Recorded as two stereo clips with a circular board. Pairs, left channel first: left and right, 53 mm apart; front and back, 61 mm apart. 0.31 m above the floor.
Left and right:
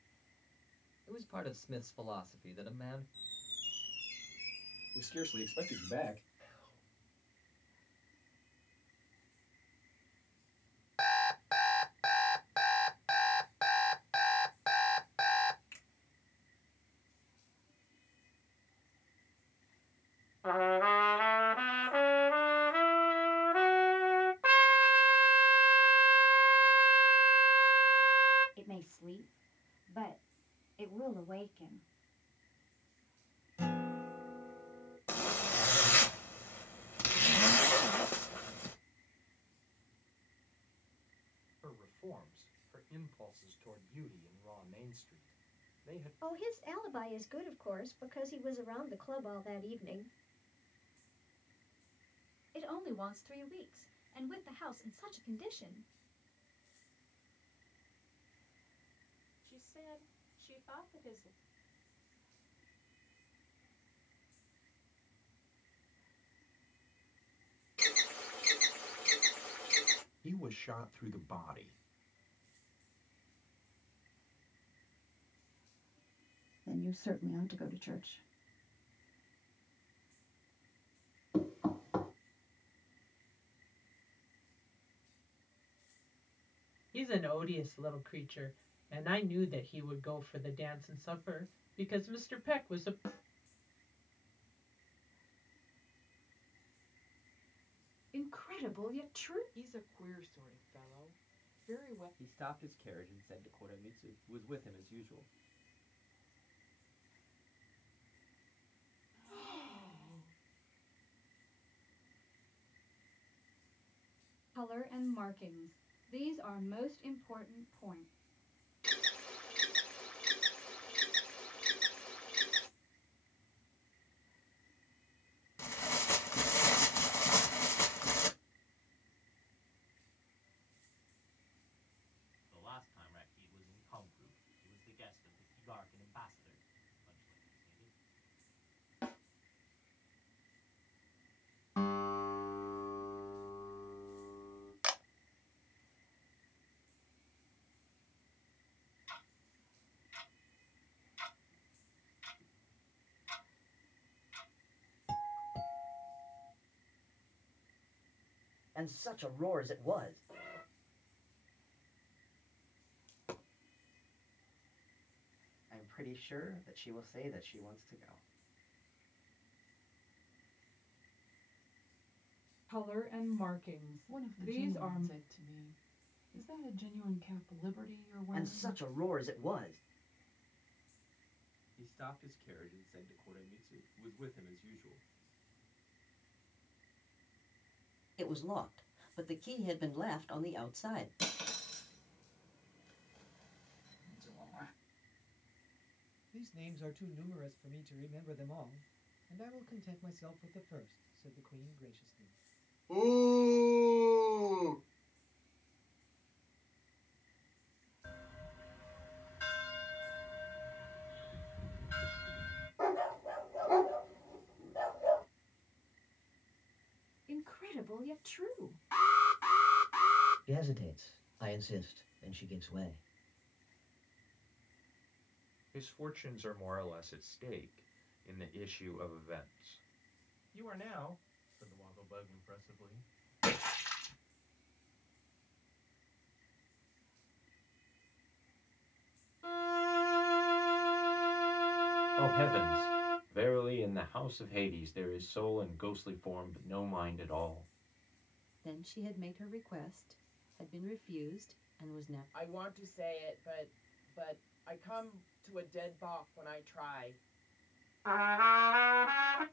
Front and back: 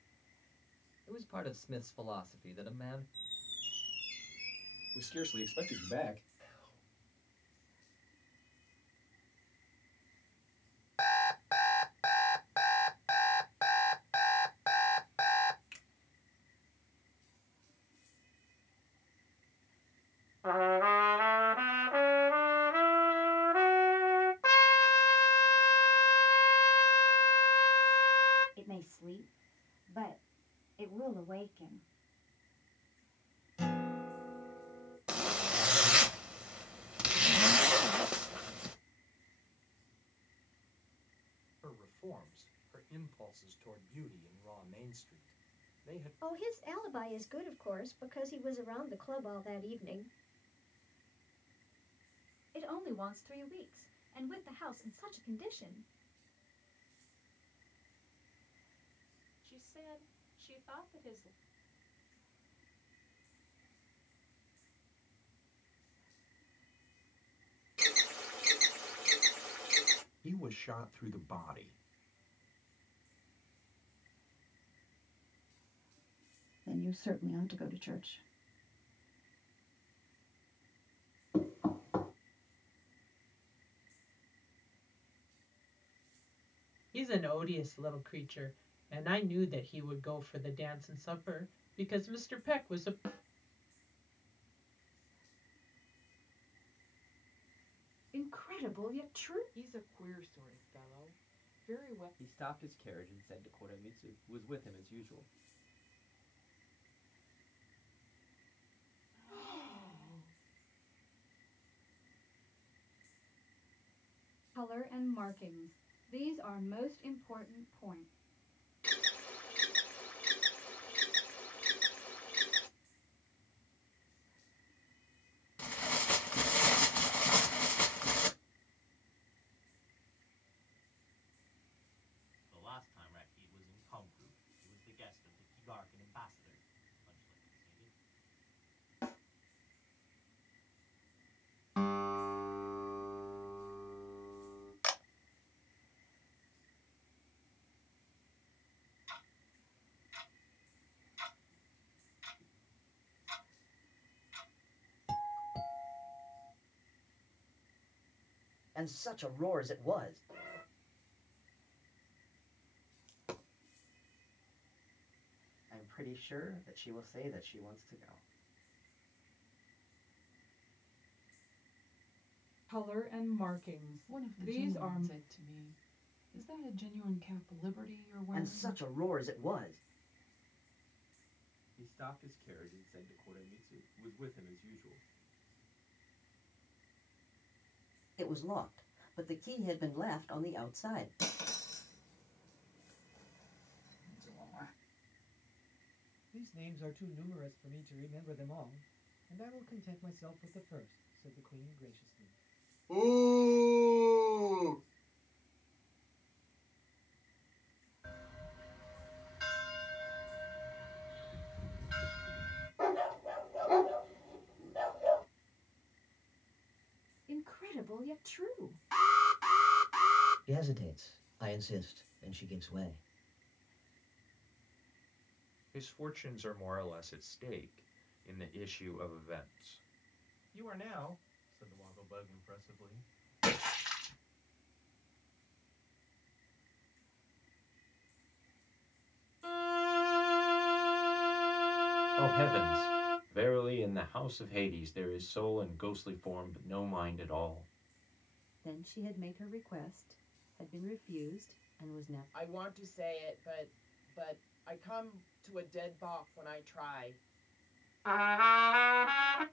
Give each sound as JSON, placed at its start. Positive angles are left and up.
{"t": 1.1, "sound": "a man speaking", "azimuth_deg": 40, "distance_m": 0.9}
{"t": 3.1, "sound": "a squeak", "azimuth_deg": 60, "distance_m": 0.5}
{"t": 4.9, "sound": "a man speaking", "azimuth_deg": 95, "distance_m": 2.0}
{"t": 6.4, "sound": "whispering", "azimuth_deg": 80, "distance_m": 0.9}
{"t": 11.0, "sound": "an alarm clock", "azimuth_deg": 30, "distance_m": 0.6}
{"t": 15.7, "sound": "a finger snap", "azimuth_deg": 95, "distance_m": 1.5}
{"t": 20.4, "sound": "a trumpet", "azimuth_deg": 150, "distance_m": 0.7}
{"t": 24.4, "sound": "a trumpet", "azimuth_deg": -35, "distance_m": 0.8}
{"t": 28.6, "sound": "a woman speaking", "azimuth_deg": 155, "distance_m": 1.6}
{"t": 33.6, "sound": "a guitar", "azimuth_deg": -100, "distance_m": 1.4}
{"t": 35.1, "sound": "a zipper", "azimuth_deg": 115, "distance_m": 0.6}
{"t": 41.6, "sound": "a man speaking", "azimuth_deg": -75, "distance_m": 1.2}
{"t": 46.2, "sound": "a woman speaking", "azimuth_deg": 50, "distance_m": 1.0}
{"t": 52.5, "sound": "a woman speaking", "azimuth_deg": -145, "distance_m": 1.1}
{"t": 59.4, "sound": "a woman speaking", "azimuth_deg": 105, "distance_m": 2.0}
{"t": 67.8, "sound": "an alarm", "azimuth_deg": 120, "distance_m": 1.5}
{"t": 70.2, "sound": "a man speaking", "azimuth_deg": 45, "distance_m": 0.9}
{"t": 76.7, "sound": "a woman speaking", "azimuth_deg": 115, "distance_m": 1.7}
{"t": 81.3, "sound": "knocking", "azimuth_deg": 25, "distance_m": 1.0}
{"t": 86.9, "sound": "a woman speaking", "azimuth_deg": 75, "distance_m": 1.3}
{"t": 93.0, "sound": "a snare drum", "azimuth_deg": 120, "distance_m": 0.6}
{"t": 98.1, "sound": "a woman speaking", "azimuth_deg": 160, "distance_m": 1.5}
{"t": 99.5, "sound": "a woman speaking", "azimuth_deg": -155, "distance_m": 0.9}
{"t": 102.2, "sound": "a man speaking", "azimuth_deg": -50, "distance_m": 1.1}
{"t": 109.1, "sound": "a gasp", "azimuth_deg": 40, "distance_m": 1.5}
{"t": 114.5, "sound": "a woman speaking", "azimuth_deg": 20, "distance_m": 0.9}
{"t": 118.8, "sound": "an alarm", "azimuth_deg": 35, "distance_m": 0.6}
{"t": 125.6, "sound": "tearing paper", "azimuth_deg": 65, "distance_m": 0.9}
{"t": 132.5, "sound": "a man speaking", "azimuth_deg": 110, "distance_m": 2.5}
{"t": 139.0, "sound": "a snare drum", "azimuth_deg": 35, "distance_m": 0.7}
{"t": 141.8, "sound": "a guitar", "azimuth_deg": 95, "distance_m": 1.4}
{"t": 144.8, "sound": "a camera shutter", "azimuth_deg": -45, "distance_m": 0.5}
{"t": 149.1, "sound": "ticking", "azimuth_deg": 145, "distance_m": 2.0}
{"t": 155.1, "sound": "a doorbell", "azimuth_deg": 115, "distance_m": 1.8}
{"t": 158.8, "sound": "a man speaking", "azimuth_deg": -100, "distance_m": 1.3}
{"t": 160.3, "sound": "a cat meowing", "azimuth_deg": 160, "distance_m": 1.8}
{"t": 163.1, "sound": "a dropped coin", "azimuth_deg": 120, "distance_m": 0.5}
{"t": 165.7, "sound": "a man speaking", "azimuth_deg": 155, "distance_m": 2.0}
{"t": 172.7, "sound": "a woman speaking", "azimuth_deg": 110, "distance_m": 0.9}
{"t": 174.1, "sound": "a woman speaking", "azimuth_deg": 95, "distance_m": 2.0}
{"t": 178.3, "sound": "a man speaking", "azimuth_deg": 45, "distance_m": 1.5}
{"t": 181.8, "sound": "a man speaking", "azimuth_deg": 175, "distance_m": 2.0}
{"t": 188.2, "sound": "a woman speaking", "azimuth_deg": 20, "distance_m": 1.6}
{"t": 191.2, "sound": "cutlery clinking", "azimuth_deg": 15, "distance_m": 1.0}
{"t": 196.3, "sound": "a man speaking", "azimuth_deg": -15, "distance_m": 1.2}
{"t": 202.9, "sound": "a shout", "azimuth_deg": 135, "distance_m": 1.5}
{"t": 208.0, "sound": "a bell", "azimuth_deg": 100, "distance_m": 2.0}
{"t": 212.8, "sound": "a dog barking", "azimuth_deg": 100, "distance_m": 2.0}
{"t": 217.3, "sound": "a woman speaking", "azimuth_deg": 170, "distance_m": 2.0}
{"t": 218.9, "sound": "an alarm", "azimuth_deg": 85, "distance_m": 2.5}
{"t": 220.5, "sound": "a man speaking", "azimuth_deg": 95, "distance_m": 1.5}
{"t": 225.7, "sound": "a man speaking", "azimuth_deg": -85, "distance_m": 0.9}
{"t": 230.5, "sound": "a man speaking", "azimuth_deg": 110, "distance_m": 1.5}
{"t": 233.4, "sound": "a splash", "azimuth_deg": 105, "distance_m": 2.5}
{"t": 239.4, "sound": "a violin", "azimuth_deg": 90, "distance_m": 1.2}
{"t": 242.2, "sound": "a man speaking", "azimuth_deg": 75, "distance_m": 1.6}
{"t": 248.6, "sound": "a woman speaking", "azimuth_deg": 5, "distance_m": 1.1}
{"t": 252.3, "sound": "a woman speaking", "azimuth_deg": 70, "distance_m": 1.2}
{"t": 258.1, "sound": "a trumpet", "azimuth_deg": -105, "distance_m": 1.0}